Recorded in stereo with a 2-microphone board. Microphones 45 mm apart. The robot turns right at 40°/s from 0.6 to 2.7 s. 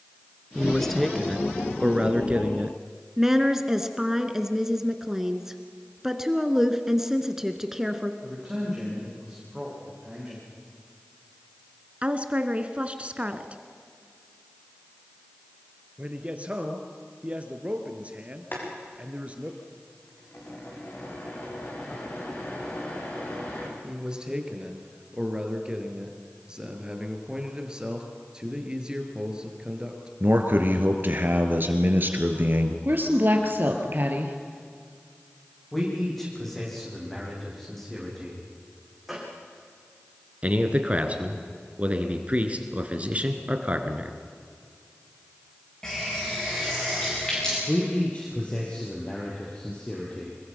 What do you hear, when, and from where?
0.6 s a man speaking: 160° left, 1.4 m; by 2.8 s 115° right, 1.4 m
3.2 s a woman speaking: 10° right (ahead or behind), 1.3 m
8.2 s a man speaking: centre (ahead or behind), 6.5 m
12.0 s a woman speaking: 30° right (ahead or behind), 1.1 m
16.0 s a man speaking: 30° right (ahead or behind), 1.9 m
18.5 s boiling: 50° left (ahead or behind), 7 m
23.8 s a man speaking: 15° right (ahead or behind), 2.5 m
30.2 s a man speaking: 50° right (ahead or behind), 2 m
32.9 s a woman speaking: 50° right (ahead or behind), 2.5 m
35.7 s a man speaking: 5° left (ahead or behind), 7.5 m
39.1 s a gunshot: 5° right (ahead or behind), 6.5 m
40.4 s a man speaking: 30° right (ahead or behind), 1.8 m
45.8 s a running tap: 15° left (ahead or behind), 7.5 m
47.7 s a man speaking: 30° left (ahead or behind), 3.5 m